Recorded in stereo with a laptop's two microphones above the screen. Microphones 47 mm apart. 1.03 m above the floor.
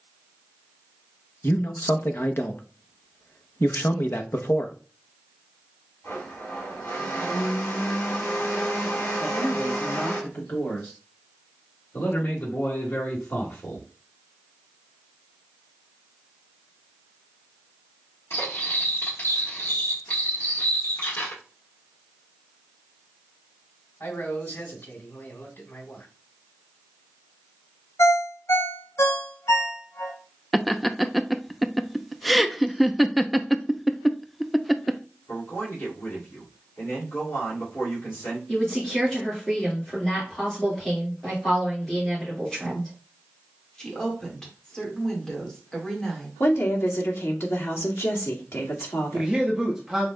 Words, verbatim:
You know something I don't. You've shown me that before. Always knock at the doors. The letter made the boy very thoughtful. I rose hesitatingly and looked at my watch. We're going to get rid of you, and then go on before you consent. You would secure to her freedom from that possible pain by following the inevitable trend. She opened certain windows every night. One day a visitor came to the house of Jesse, David's father. You hear the boots pop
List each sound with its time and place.
1.4 s a man speaking: 60° left (ahead or behind), 0.8 m
6.0 s a blender: 80° left, 3.5 m
9.2 s a man speaking: 55° left (ahead or behind), 2.5 m
11.9 s a man speaking: 70° left (ahead or behind), 2 m
18.3 s cutlery clinking: 85° left, 1.7 m
24.0 s a man speaking: 80° left, 3.5 m
28.0 s a ringtone: 85° left, 0.7 m
30.5 s laughter: centre (ahead or behind), 0.6 m
35.3 s a man speaking: 70° left (ahead or behind), 2.5 m
38.5 s a woman speaking: 15° left (ahead or behind), 1.9 m
43.8 s a woman speaking: 20° left (ahead or behind), 1.7 m
46.4 s a woman speaking: 70° left (ahead or behind), 1.8 m
49.1 s a man speaking: 15° right (ahead or behind), 0.9 m